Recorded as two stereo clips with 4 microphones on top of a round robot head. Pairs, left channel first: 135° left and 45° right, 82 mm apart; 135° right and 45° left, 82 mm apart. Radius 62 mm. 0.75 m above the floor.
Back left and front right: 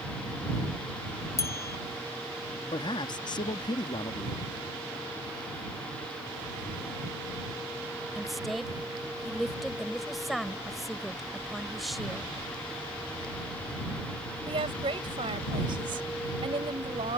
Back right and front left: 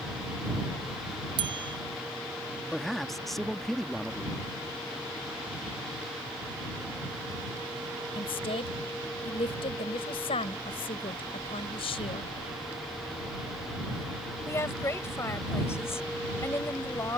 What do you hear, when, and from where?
1.4 s a bell: 75° left
2.7 s a man speaking: 140° left
8.2 s a woman speaking: 135° right
14.4 s a woman speaking: 75° right